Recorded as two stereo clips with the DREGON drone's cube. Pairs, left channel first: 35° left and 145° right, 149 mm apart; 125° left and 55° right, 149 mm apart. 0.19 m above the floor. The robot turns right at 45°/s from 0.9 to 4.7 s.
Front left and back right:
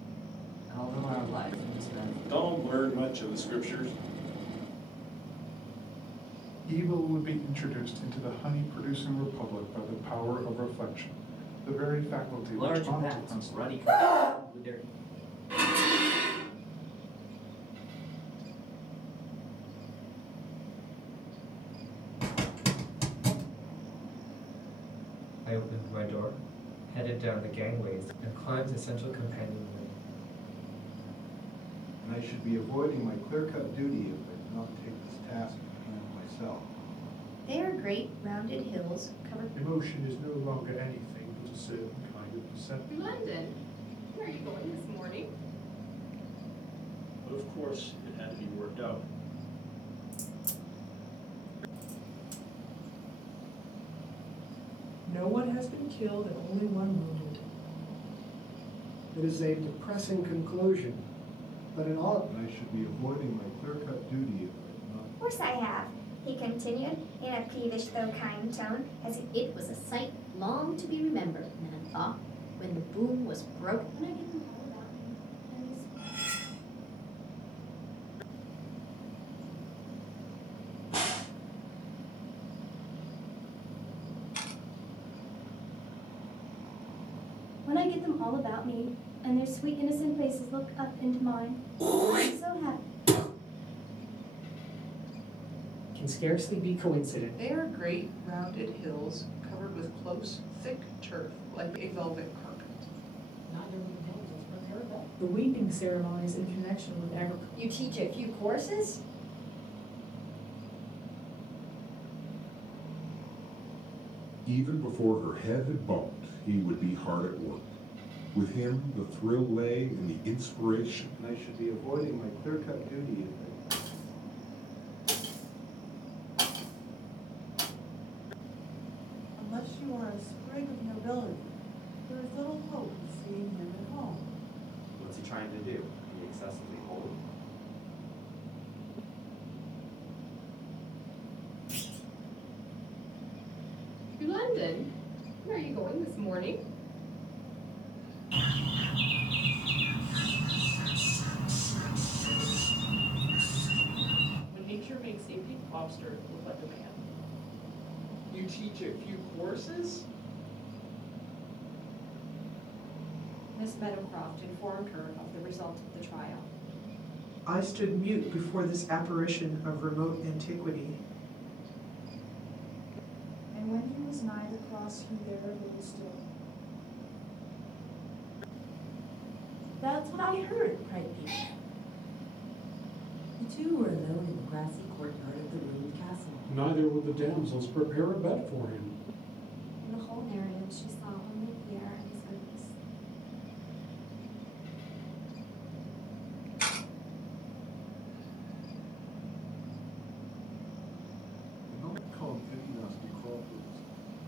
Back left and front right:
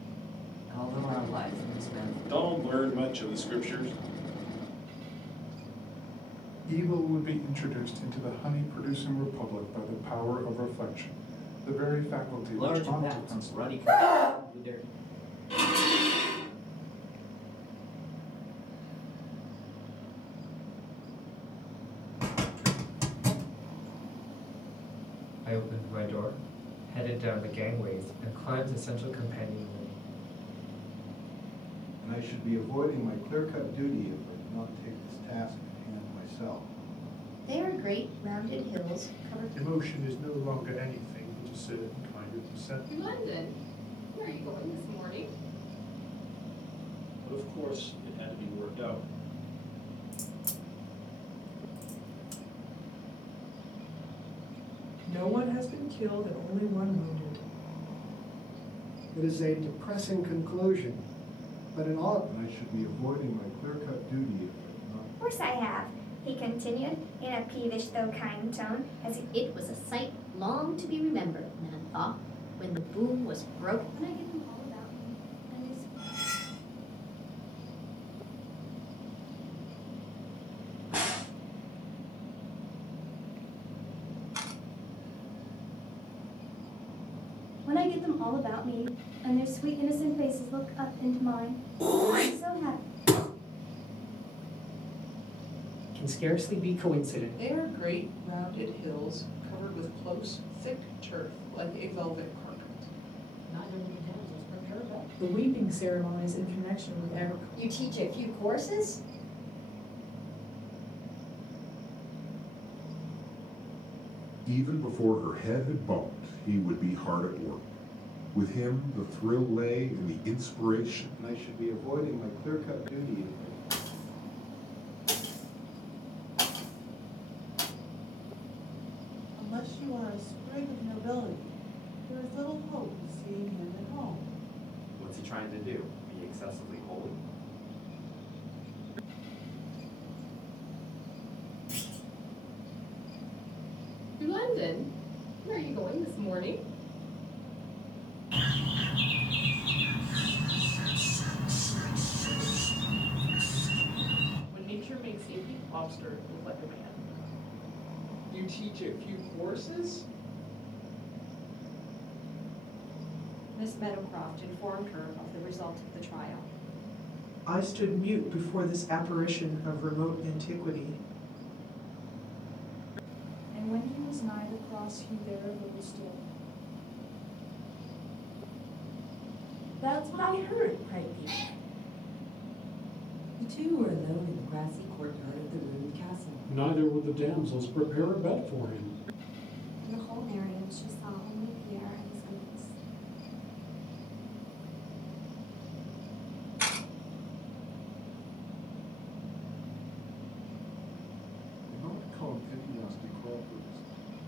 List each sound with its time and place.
0.7 s a man speaking: straight ahead, 1.8 m; by 2.2 s 60° left, 1.8 m
2.3 s a man speaking: 15° right, 1.1 m; by 3.9 s 60° left, 1.1 m
6.7 s a man speaking: 95° left, 1.0 m
12.6 s a man speaking: 130° left, 1.8 m
13.9 s a scream: 55° left, 1.7 m
15.5 s dishes clattering: 145° left, 1.0 m
22.2 s a zipper: 10° left, 1.9 m
25.4 s a man speaking: 35° left, 2 m
32.0 s a man speaking: 80° left, 1.7 m
37.5 s a woman speaking: 80° right, 1.1 m
39.5 s a man speaking: 150° right, 1.1 m
42.9 s a woman speaking: 150° left, 1.5 m
47.2 s a man speaking: 40° right, 1.5 m
50.1 s a crack: 150° right, 1.4 m
55.1 s a woman speaking: 110° right, 1.4 m
59.1 s a man speaking: 40° left, 2 m
62.3 s a man speaking: 5° right, 1.9 m
65.2 s a woman speaking: 60° left, 1.1 m
69.3 s a woman speaking: 15° left, 1.2 m
73.9 s a woman speaking: 140° right, 1.5 m
76.0 s cutlery clinking: 155° left, 0.6 m
80.9 s a crack: 20° left, 1.1 m
84.3 s a camera shutter: 10° left, 0.6 m
87.7 s a woman speaking: 105° right, 1.8 m
91.8 s throat clearing: 135° right, 1.4 m
96.0 s a man speaking: 40° left, 1.3 m
97.4 s a woman speaking: 135° left, 1.2 m
103.5 s a man speaking: 5° right, 2 m
105.2 s a woman speaking: 10° right, 1.8 m
107.6 s a woman speaking: 155° left, 1.0 m
114.5 s a man speaking: straight behind, 1.3 m
121.2 s a man speaking: 30° right, 1.4 m
123.7 s a pop: 175° left, 0.7 m
129.4 s a woman speaking: 30° right, 1.3 m
135.0 s a man speaking: 120° right, 1.5 m
141.7 s a clunk: 15° left, 2 m
144.2 s a woman speaking: 140° left, 1.7 m
148.3 s a bird: 20° left, 1.5 m
154.5 s a woman speaking: 100° right, 1.6 m
158.3 s a woman speaking: 115° left, 1.1 m
163.6 s a woman speaking: 85° left, 1.2 m
167.5 s a woman speaking: 155° left, 1.8 m
173.5 s a woman speaking: 20° left, 1.0 m
179.8 s a woman speaking: 150° left, 1.0 m
181.2 s a cat meowing: 5° left, 1.2 m
183.4 s a woman speaking: 25° right, 1.1 m
186.5 s a man speaking: 140° left, 1.4 m
189.8 s a woman speaking: 10° right, 1.6 m
196.6 s a camera shutter: 20° left, 1.4 m
201.7 s a man speaking: 30° right, 2 m